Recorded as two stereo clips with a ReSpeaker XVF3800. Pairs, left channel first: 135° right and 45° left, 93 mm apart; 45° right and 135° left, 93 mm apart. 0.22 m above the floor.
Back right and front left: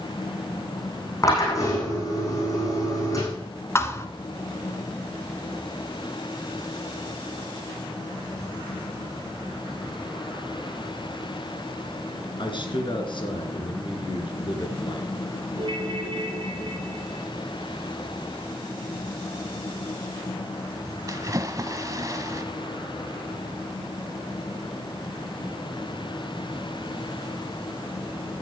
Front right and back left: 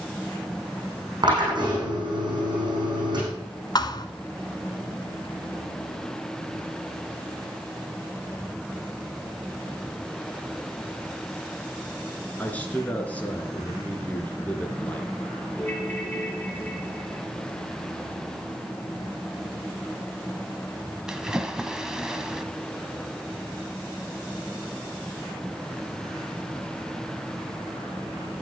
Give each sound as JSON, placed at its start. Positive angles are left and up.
{"t": 1.2, "sound": "a drill", "azimuth_deg": 175, "distance_m": 7.5}
{"t": 3.8, "sound": "a thud", "azimuth_deg": -80, "distance_m": 1.1}
{"t": 12.4, "sound": "a man speaking", "azimuth_deg": -115, "distance_m": 2.5}
{"t": 15.6, "sound": "a ringtone", "azimuth_deg": 25, "distance_m": 3.0}
{"t": 21.1, "sound": "a splash", "azimuth_deg": 55, "distance_m": 1.3}